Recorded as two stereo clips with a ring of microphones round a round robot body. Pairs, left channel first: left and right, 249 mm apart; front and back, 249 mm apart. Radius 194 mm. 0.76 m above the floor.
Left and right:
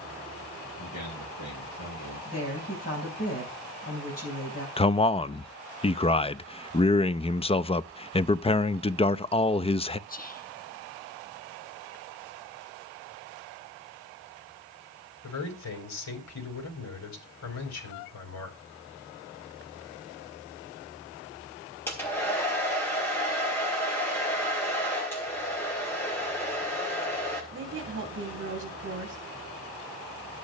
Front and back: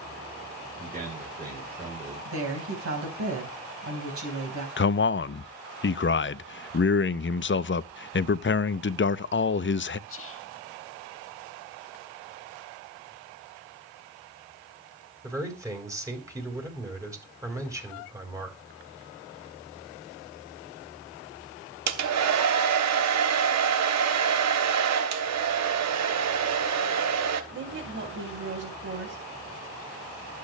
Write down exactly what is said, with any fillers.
Again the thing tumbled. There he found a bed on which he lay back. "Come on," he cried, rearing himself up and preparing to dart all his he The very things Saint Peter would have noticed are mentioned by Mark. They did help me, girls, of course.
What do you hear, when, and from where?
0.8 s a man speaking: 130° left, 7 m
2.2 s a woman speaking: 155° left, 4.5 m
4.8 s a man speaking: 25° left, 0.7 m
10.1 s whispering: 35° left, 1.4 m
15.2 s a man speaking: 105° left, 4.5 m
21.9 s a hair dryer: 175° left, 1.3 m
27.5 s a woman speaking: 135° right, 2.5 m